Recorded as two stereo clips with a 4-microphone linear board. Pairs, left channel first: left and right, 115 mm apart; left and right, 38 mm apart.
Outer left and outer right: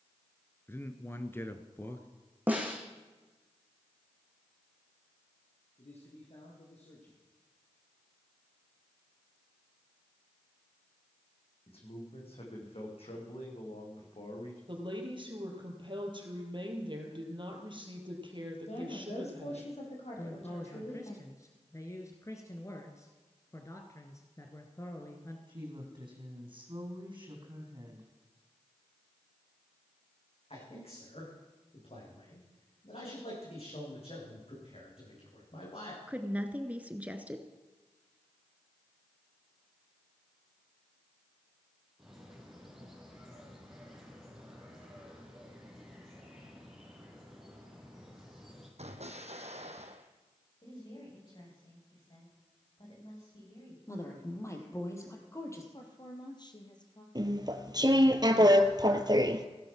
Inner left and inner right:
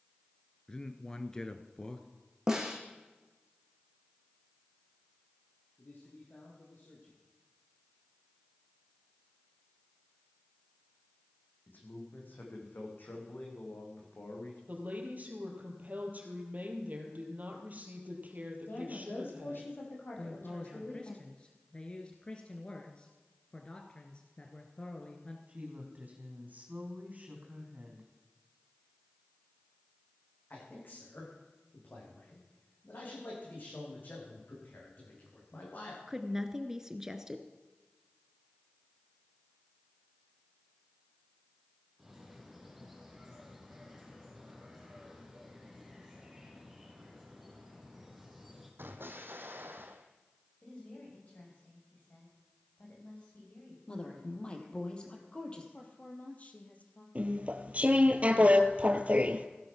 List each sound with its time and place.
0.7 s a man speaking: 20° left (ahead or behind), 1.1 m
2.5 s a snare drum: 15° right (ahead or behind), 2.5 m
5.8 s a man speaking: 65° left (ahead or behind), 4 m
11.7 s a man speaking: 60° left (ahead or behind), 4.5 m
14.7 s a woman speaking: 45° right (ahead or behind), 3 m
18.7 s a woman speaking: 70° left (ahead or behind), 5 m
20.2 s a man speaking: 30° left (ahead or behind), 1.5 m
25.5 s a woman speaking: 45° right (ahead or behind), 4 m
30.5 s a man speaking: 60° left (ahead or behind), 8.5 m
36.1 s a woman speaking: 15° right (ahead or behind), 1.1 m
42.0 s a bird: 5° right (ahead or behind), 4 m
48.8 s an explosion: 75° right (ahead or behind), 1.4 m
50.6 s a woman speaking: 45° left (ahead or behind), 9 m
53.9 s a woman speaking: 25° left (ahead or behind), 3.5 m
55.7 s a woman speaking: 40° left (ahead or behind), 2 m
57.1 s chewing: 40° right (ahead or behind), 1.0 m